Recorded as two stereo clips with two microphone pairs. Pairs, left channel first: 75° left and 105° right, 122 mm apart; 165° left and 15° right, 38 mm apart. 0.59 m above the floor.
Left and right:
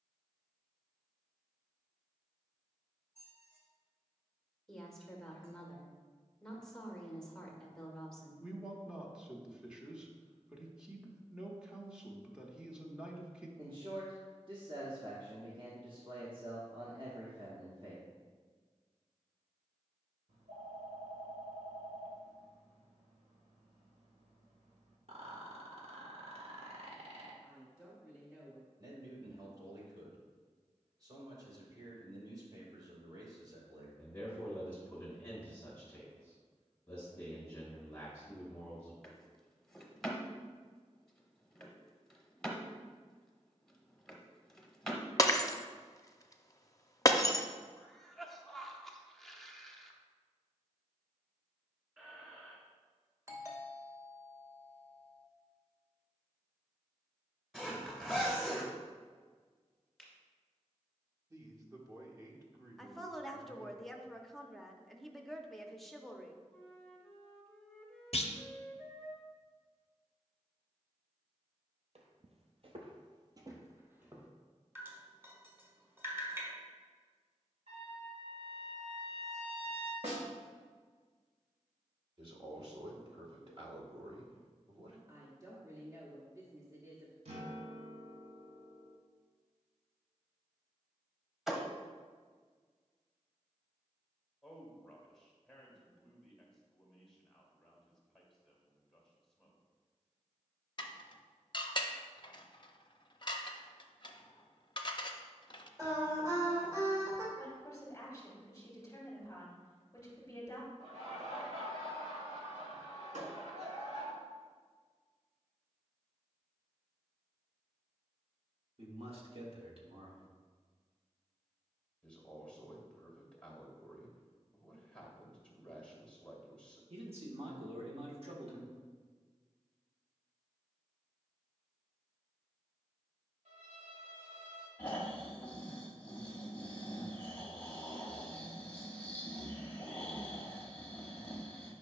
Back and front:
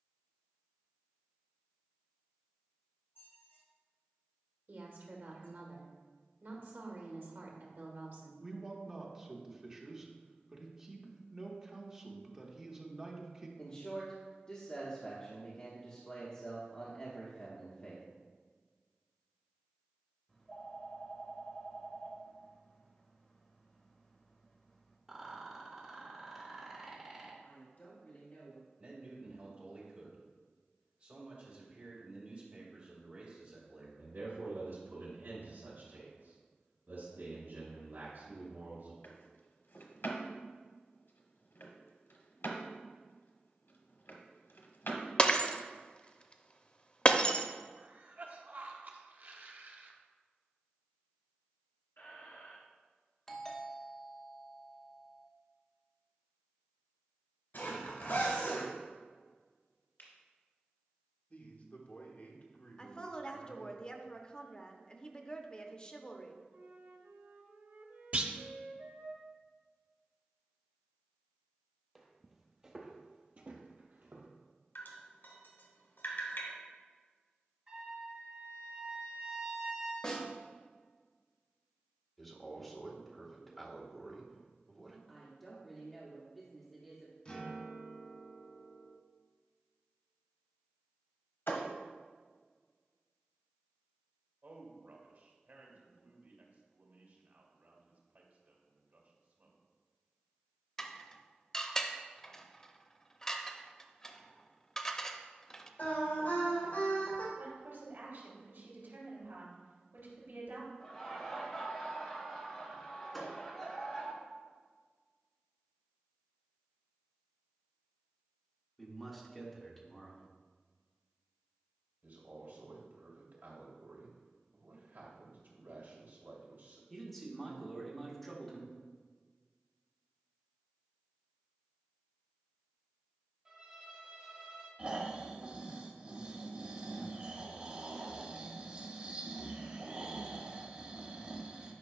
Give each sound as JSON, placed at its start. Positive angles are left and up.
{"t": 3.1, "sound": "a squeak", "azimuth_deg": -175, "distance_m": 2.5}
{"t": 4.7, "sound": "a woman speaking", "azimuth_deg": -10, "distance_m": 1.5}
{"t": 8.4, "sound": "a man speaking", "azimuth_deg": -40, "distance_m": 0.9}
{"t": 13.6, "sound": "a man speaking", "azimuth_deg": -140, "distance_m": 1.0}
{"t": 20.3, "sound": "a phone ringing", "azimuth_deg": -115, "distance_m": 1.4}
{"t": 25.1, "sound": "a rattle", "azimuth_deg": -85, "distance_m": 1.4}
{"t": 27.4, "sound": "a woman speaking", "azimuth_deg": 180, "distance_m": 1.9}
{"t": 28.8, "sound": "a man speaking", "azimuth_deg": -55, "distance_m": 2.5}
{"t": 34.0, "sound": "a man speaking", "azimuth_deg": 0, "distance_m": 2.5}
{"t": 39.0, "sound": "a drawer", "azimuth_deg": 155, "distance_m": 1.0}
{"t": 45.2, "sound": "breaking glass", "azimuth_deg": 120, "distance_m": 0.5}
{"t": 47.8, "sound": "a cough", "azimuth_deg": -15, "distance_m": 0.9}
{"t": 52.0, "sound": "a squeak", "azimuth_deg": 175, "distance_m": 3.0}
{"t": 53.3, "sound": "a doorbell", "azimuth_deg": -135, "distance_m": 1.2}
{"t": 57.5, "sound": "a zipper", "azimuth_deg": 170, "distance_m": 2.5}
{"t": 60.0, "sound": "a finger snap", "azimuth_deg": 165, "distance_m": 2.0}
{"t": 61.3, "sound": "a man speaking", "azimuth_deg": -165, "distance_m": 1.1}
{"t": 62.8, "sound": "a woman speaking", "azimuth_deg": 155, "distance_m": 0.6}
{"t": 66.5, "sound": "a flute", "azimuth_deg": -10, "distance_m": 1.0}
{"t": 68.1, "sound": "a clunk", "azimuth_deg": 40, "distance_m": 0.6}
{"t": 72.0, "sound": "footsteps", "azimuth_deg": -105, "distance_m": 1.1}
{"t": 74.8, "sound": "dripping", "azimuth_deg": 180, "distance_m": 1.1}
{"t": 77.7, "sound": "a trumpet", "azimuth_deg": -80, "distance_m": 2.5}
{"t": 80.0, "sound": "a snare drum", "azimuth_deg": -125, "distance_m": 1.4}
{"t": 82.2, "sound": "a man speaking", "azimuth_deg": -100, "distance_m": 2.0}
{"t": 85.1, "sound": "a woman speaking", "azimuth_deg": -105, "distance_m": 1.3}
{"t": 87.2, "sound": "a guitar", "azimuth_deg": -130, "distance_m": 1.5}
{"t": 91.5, "sound": "a thud", "azimuth_deg": 165, "distance_m": 1.1}
{"t": 94.4, "sound": "a man speaking", "azimuth_deg": -15, "distance_m": 2.0}
{"t": 100.8, "sound": "dishes clattering", "azimuth_deg": 100, "distance_m": 0.5}
{"t": 105.8, "sound": "singing", "azimuth_deg": -165, "distance_m": 2.5}
{"t": 107.3, "sound": "a woman speaking", "azimuth_deg": 5, "distance_m": 3.0}
{"t": 110.8, "sound": "laughter", "azimuth_deg": -115, "distance_m": 2.5}
{"t": 113.1, "sound": "a thud", "azimuth_deg": -100, "distance_m": 1.7}
{"t": 118.8, "sound": "a man speaking", "azimuth_deg": -105, "distance_m": 1.3}
{"t": 122.0, "sound": "a man speaking", "azimuth_deg": -10, "distance_m": 2.0}
{"t": 126.9, "sound": "a man speaking", "azimuth_deg": -110, "distance_m": 1.1}
{"t": 133.4, "sound": "a violin", "azimuth_deg": -80, "distance_m": 1.3}
{"t": 134.8, "sound": "snoring", "azimuth_deg": 5, "distance_m": 1.3}